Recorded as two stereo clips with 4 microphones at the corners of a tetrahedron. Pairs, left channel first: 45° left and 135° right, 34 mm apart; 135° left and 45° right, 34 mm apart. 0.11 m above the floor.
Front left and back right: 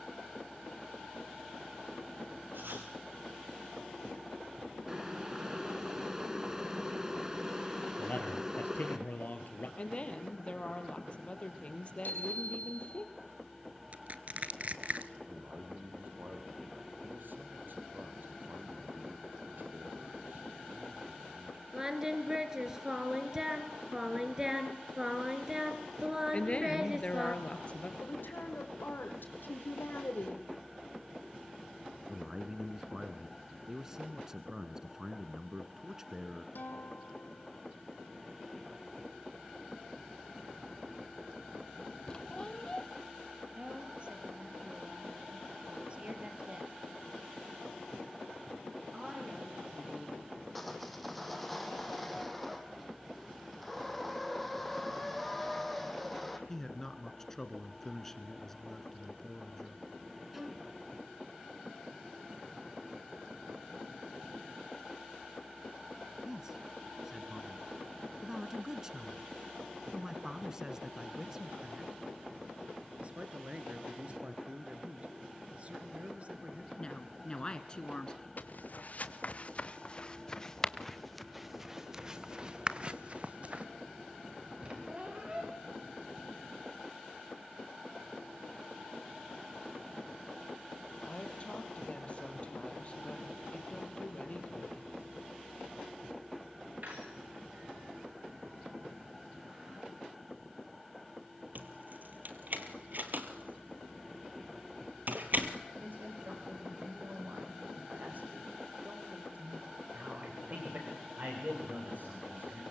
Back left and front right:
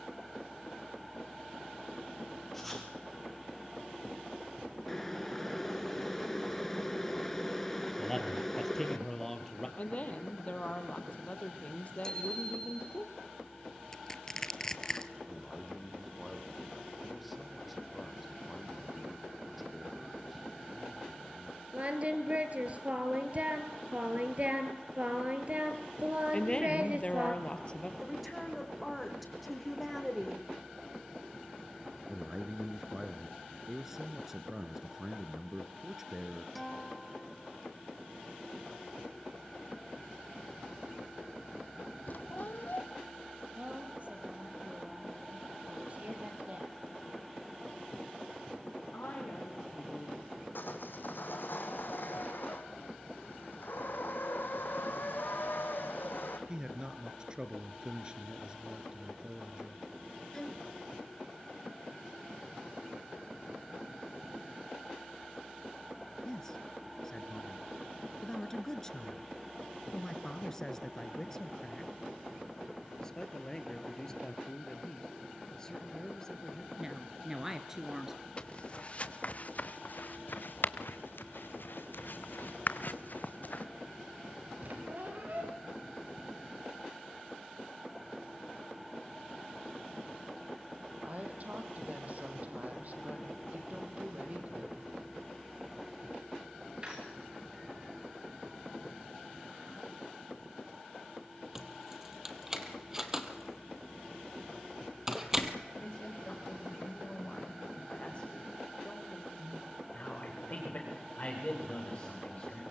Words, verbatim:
Well, that that's taken her long to run. And then there are lots of other things that wouldn't even fit. Elijah and his wife were somewhat surprised to find the gate closed. London Bridge is falling down, falling down, falling down. The London and then Bridge is there fall- are lots of other. The return of art to humanity. Arriving in the twilight, they were somewhat surprised to find a number of torchbearers. He had not much trouble in finishing what was left in the corridor. Yes, said Polly, for thou art a good child, though my father says that thy wits are cracked. Despite the languor produced by food and heat, a certain air was apprehended. No, no, I have two arms. I've talked to them sometimes, but it don't do any good. Vincent, don't give me any more wine. If I ask you, don't look at me. Now I think of it, I did notice something strange.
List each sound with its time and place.
2.5 s writing: 140° right, 6.5 m
4.9 s boiling: 160° right, 1.5 m
8.0 s a man speaking: 55° left, 2.5 m
9.8 s a woman speaking: 90° left, 3 m
12.0 s a bicycle bell: 70° left, 3.5 m
13.9 s crushing: 155° right, 1.0 m
15.3 s a man speaking: 135° right, 4 m
21.7 s singing: 75° right, 2 m
26.3 s a woman speaking: 85° left, 2 m
28.0 s a woman speaking: 45° left, 4.5 m
32.1 s a man speaking: 100° right, 1.2 m
36.5 s a guitar: 45° left, 1.6 m
42.1 s a squeak: 105° left, 0.8 m
43.5 s a woman speaking: 90° right, 3.5 m
48.9 s a woman speaking: 160° left, 5 m
50.5 s sawing: 130° left, 2.5 m
56.5 s a man speaking: 20° right, 1.6 m
60.3 s a violin: 155° left, 1.2 m
66.2 s a man speaking: straight behind, 1.1 m
73.0 s a man speaking: 160° right, 2 m
76.8 s a woman speaking: 15° left, 1.3 m
78.4 s footsteps: 75° left, 2.0 m; by 83.7 s 175° left, 2 m
84.6 s a squeak: 80° right, 5.5 m
91.0 s a woman speaking: 5° right, 4 m
96.8 s a squeak: 105° right, 6.5 m
101.5 s keys jangling: 120° right, 1.8 m
105.8 s a woman speaking: 170° right, 7.5 m
109.9 s a man speaking: 175° right, 9.5 m